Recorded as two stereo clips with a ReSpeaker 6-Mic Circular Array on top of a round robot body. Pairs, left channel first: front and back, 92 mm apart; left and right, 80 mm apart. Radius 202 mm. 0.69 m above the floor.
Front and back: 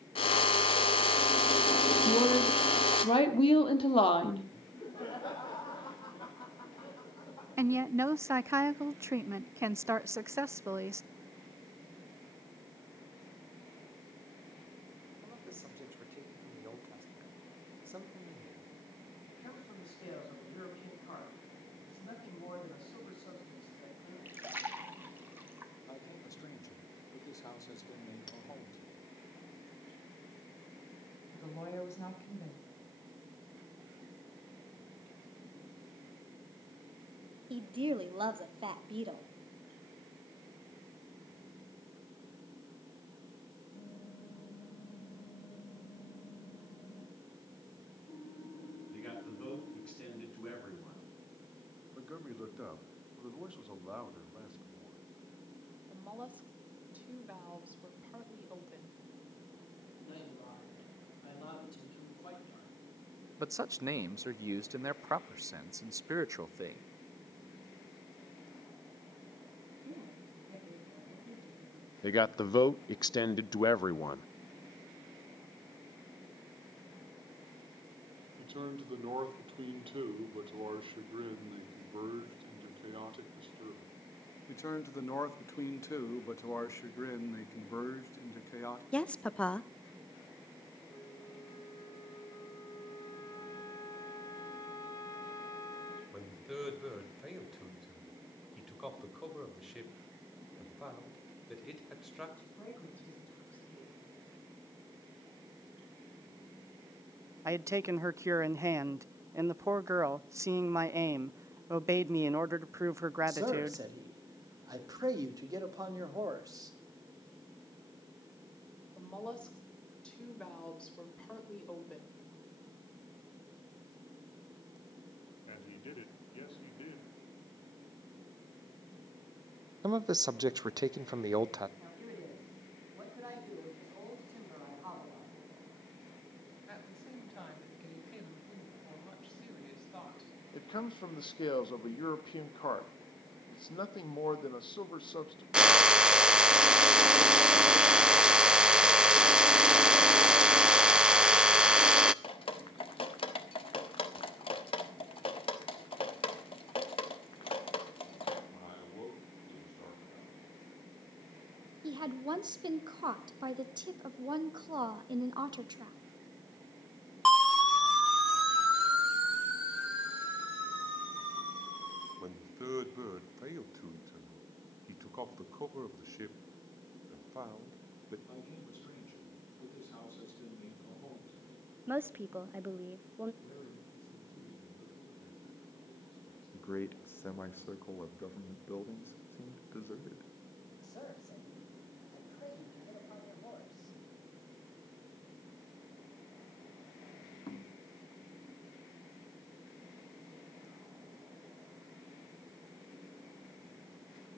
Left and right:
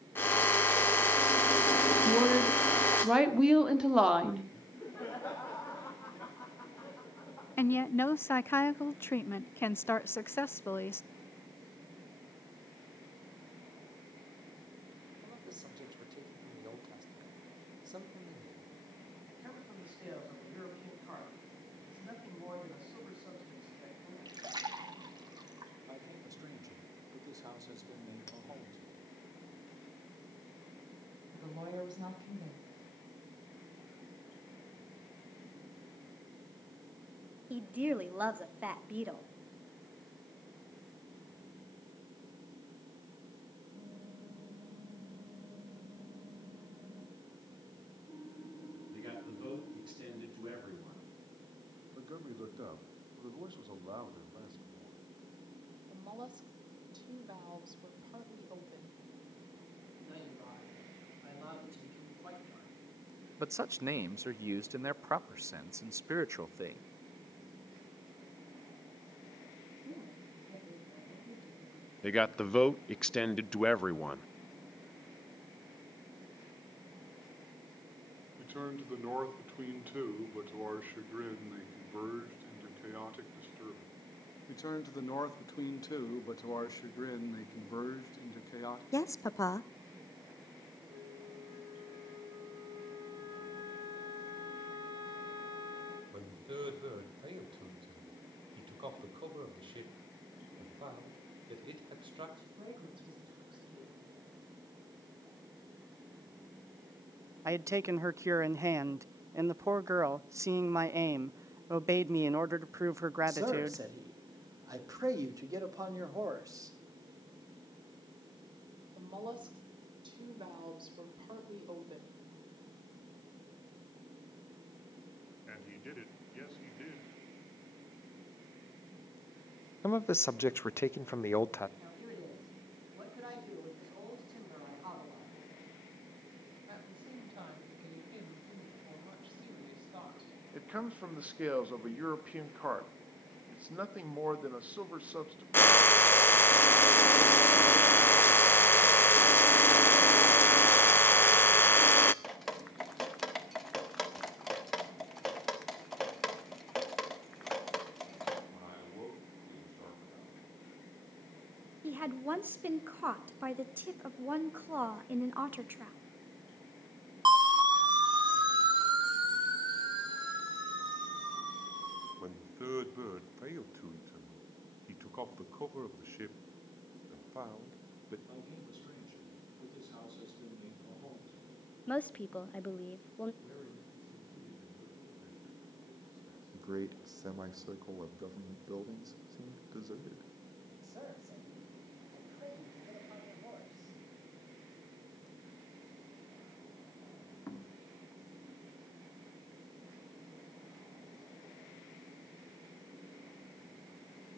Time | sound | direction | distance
0.1 | a drill | 25° left | 0.7 m
2.0 | a woman speaking | 10° right | 1.8 m
4.5 | laughter | 30° left | 2.5 m
7.6 | a woman speaking | 140° left | 0.5 m
15.2 | a man speaking | 115° right | 2.5 m
19.3 | a man speaking | 15° right | 6.5 m
24.2 | a splash | 115° right | 2.0 m
25.9 | a man speaking | 50° right | 2.5 m
28.3 | a clink | 40° left | 1.8 m
31.3 | a woman speaking | 60° right | 6 m
37.5 | a woman speaking | 160° right | 1.6 m
43.7 | typing on a keyboard | 35° right | 8 m
48.9 | a man speaking | 80° right | 9.5 m
51.9 | a man speaking | 100° right | 2 m
55.9 | a woman speaking | 105° right | 2 m
60.0 | a man speaking | 30° right | 10 m
63.4 | a man speaking | 135° right | 0.5 m
69.8 | a woman speaking | 130° right | 9.5 m
72.0 | a man speaking | 10° left | 0.6 m
78.4 | a man speaking | 160° right | 2.5 m
84.5 | a man speaking | 55° left | 1.6 m
88.9 | a woman speaking | 70° left | 0.9 m
90.9 | a flute | 50° right | 2.5 m
96.1 | a man speaking | 90° right | 4 m
102.4 | a woman speaking | 70° right | 7.5 m
107.5 | a man speaking | 130° right | 0.5 m
113.3 | a man speaking | 135° right | 3 m
119.0 | a woman speaking | 80° right | 4 m
125.5 | a man speaking | 10° left | 2 m
129.8 | a man speaking | 145° left | 0.6 m
131.8 | a man speaking | 115° right | 7 m
136.7 | a woman speaking | 80° right | 6 m
140.5 | a man speaking | 20° right | 1.5 m
145.5 | a drill | 115° left | 0.7 m
152.2 | dripping | 5° left | 1.7 m
158.5 | a man speaking | 35° right | 6 m
161.8 | a woman speaking | 155° right | 1.6 m
167.2 | a siren | 80° right | 3 m
172.2 | a man speaking | 135° right | 1.5 m
178.3 | a man speaking | 65° right | 9.5 m
181.9 | a woman speaking | 145° left | 0.7 m
183.4 | a man speaking | 10° right | 5 m
186.5 | a man speaking | 60° right | 1.2 m
190.8 | a man speaking | 45° right | 5 m
197.5 | knocking | 35° left | 2.0 m